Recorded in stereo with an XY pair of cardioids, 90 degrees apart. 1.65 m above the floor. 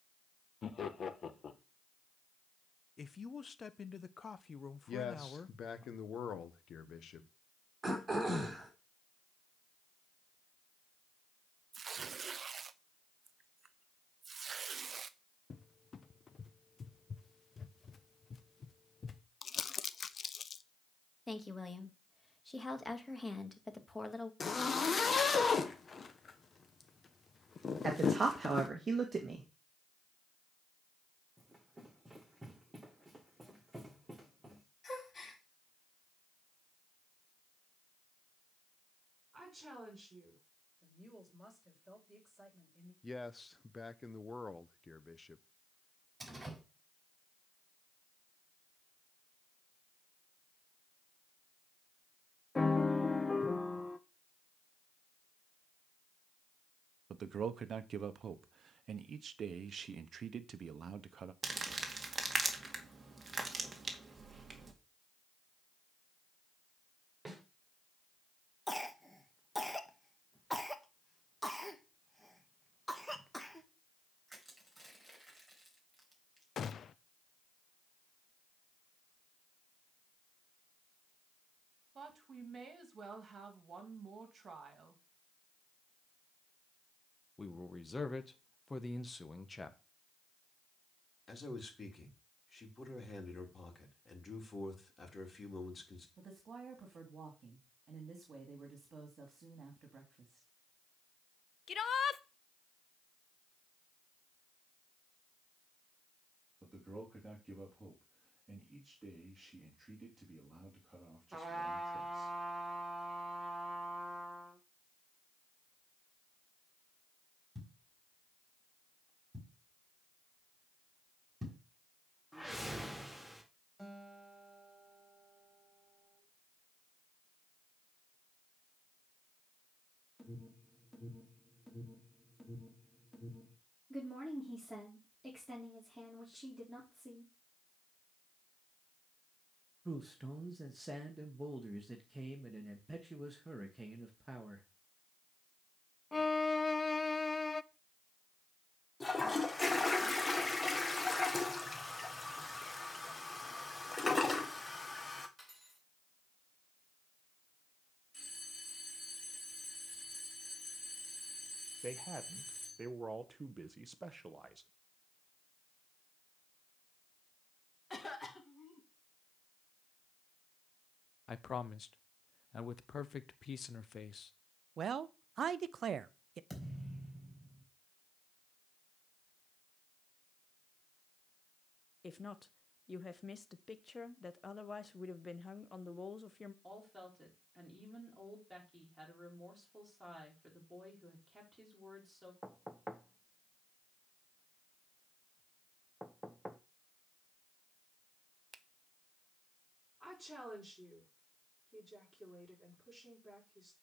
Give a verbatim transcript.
If you will step into the coffee room for yes, an hour. Back in the world, dear Bishop. Thank you, William. She held out her hand, but the poor little... At the top, however, he looked at me. I challenge you. The mules must have felt the excitement in the... Yes, back in the world, dear Bishop. But the girl could not give up hope, and each day she entreated to be allowed to cut up. But we may as well have one more trial. We will reserve it for the ensuing chapter. As I was speaking, she put her hand in her pocket and drew forth, after a few moments' cons- But the squire preferred walking, and in this way they were disposed of soon after breakfast. Get off! But the girl could not give up hope, and each day she entreated to be allowed to cut off just one tress. Good morning, he said, extending his hand which she did not see. Through stones and sand and boulders that came in an impetuous hurricane of power. They hadn't. They were all too busy specializing. I promised, and with perfect peace in her face. Well, I declare it. If not, you have missed the picture that otherwise would have been hung on the walls of your... All felt it, and even old Becky had a remorseful sigh for the boy who had kept his word so... I challenge you, he ejaculated, and pushing back his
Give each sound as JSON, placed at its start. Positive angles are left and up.
{"t": 0.6, "sound": "laughter", "azimuth_deg": 50, "distance_m": 1.6}
{"t": 3.0, "sound": "a man speaking", "azimuth_deg": 35, "distance_m": 0.9}
{"t": 4.9, "sound": "a man speaking", "azimuth_deg": 70, "distance_m": 1.4}
{"t": 7.8, "sound": "throat clearing", "azimuth_deg": -30, "distance_m": 3.5}
{"t": 11.7, "sound": "tearing paper", "azimuth_deg": -50, "distance_m": 0.6}
{"t": 15.5, "sound": "a cupboard door", "azimuth_deg": 45, "distance_m": 1.0}
{"t": 19.4, "sound": "crumpling", "azimuth_deg": 50, "distance_m": 0.7}
{"t": 21.3, "sound": "a woman speaking", "azimuth_deg": 15, "distance_m": 2.5}
{"t": 24.4, "sound": "a zipper", "azimuth_deg": 40, "distance_m": 1.5}
{"t": 27.8, "sound": "a man speaking", "azimuth_deg": -40, "distance_m": 1.6}
{"t": 31.4, "sound": "running footsteps", "azimuth_deg": -20, "distance_m": 6.0}
{"t": 34.8, "sound": "a gasp", "azimuth_deg": 35, "distance_m": 3.0}
{"t": 39.3, "sound": "a woman speaking", "azimuth_deg": -40, "distance_m": 5.0}
{"t": 40.8, "sound": "a woman speaking", "azimuth_deg": 0, "distance_m": 5.5}
{"t": 43.0, "sound": "a man speaking", "azimuth_deg": 25, "distance_m": 0.9}
{"t": 46.2, "sound": "a door slam", "azimuth_deg": -25, "distance_m": 6.0}
{"t": 52.5, "sound": "a piano", "azimuth_deg": 20, "distance_m": 0.8}
{"t": 57.1, "sound": "a man speaking", "azimuth_deg": -60, "distance_m": 1.1}
{"t": 61.4, "sound": "crumpling", "azimuth_deg": -35, "distance_m": 2.0}
{"t": 67.2, "sound": "a snare drum", "azimuth_deg": -25, "distance_m": 6.0}
{"t": 68.7, "sound": "a cough", "azimuth_deg": 5, "distance_m": 1.8}
{"t": 74.3, "sound": "crushing", "azimuth_deg": -5, "distance_m": 5.0}
{"t": 76.6, "sound": "a gunshot", "azimuth_deg": 60, "distance_m": 0.6}
{"t": 82.0, "sound": "a woman speaking", "azimuth_deg": -50, "distance_m": 2.5}
{"t": 87.4, "sound": "a man speaking", "azimuth_deg": 20, "distance_m": 1.3}
{"t": 91.3, "sound": "a man speaking", "azimuth_deg": 30, "distance_m": 3.5}
{"t": 96.2, "sound": "a woman speaking", "azimuth_deg": -55, "distance_m": 2.5}
{"t": 101.7, "sound": "a shout", "azimuth_deg": 55, "distance_m": 0.8}
{"t": 106.6, "sound": "a man speaking", "azimuth_deg": -20, "distance_m": 3.5}
{"t": 111.3, "sound": "a trumpet", "azimuth_deg": -25, "distance_m": 2.0}
{"t": 117.5, "sound": "a thud", "azimuth_deg": 0, "distance_m": 5.5}
{"t": 122.3, "sound": "a whoosh", "azimuth_deg": 5, "distance_m": 3.5}
{"t": 123.8, "sound": "a guitar", "azimuth_deg": 0, "distance_m": 4.5}
{"t": 130.2, "sound": "an alarm", "azimuth_deg": 0, "distance_m": 5.0}
{"t": 133.9, "sound": "a woman speaking", "azimuth_deg": -10, "distance_m": 4.5}
{"t": 139.8, "sound": "a man speaking", "azimuth_deg": -15, "distance_m": 1.6}
{"t": 146.1, "sound": "a violin", "azimuth_deg": 20, "distance_m": 0.5}
{"t": 149.0, "sound": "a toilet flushing", "azimuth_deg": 20, "distance_m": 1.6}
{"t": 155.4, "sound": "cutlery clinking", "azimuth_deg": -10, "distance_m": 4.5}
{"t": 158.1, "sound": "a bell", "azimuth_deg": -5, "distance_m": 6.0}
{"t": 161.8, "sound": "a man speaking", "azimuth_deg": -30, "distance_m": 1.1}
{"t": 167.9, "sound": "a cough", "azimuth_deg": 25, "distance_m": 2.5}
{"t": 171.3, "sound": "a man speaking", "azimuth_deg": 50, "distance_m": 0.7}
{"t": 174.8, "sound": "a man speaking", "azimuth_deg": -60, "distance_m": 0.6}
{"t": 176.5, "sound": "a thud", "azimuth_deg": 0, "distance_m": 4.0}
{"t": 182.0, "sound": "a woman speaking", "azimuth_deg": 30, "distance_m": 1.2}
{"t": 186.6, "sound": "a woman speaking", "azimuth_deg": -10, "distance_m": 5.5}
{"t": 192.4, "sound": "knocking", "azimuth_deg": -5, "distance_m": 0.9}
{"t": 198.5, "sound": "a finger snap", "azimuth_deg": -40, "distance_m": 0.7}
{"t": 200.0, "sound": "a woman speaking", "azimuth_deg": 0, "distance_m": 5.5}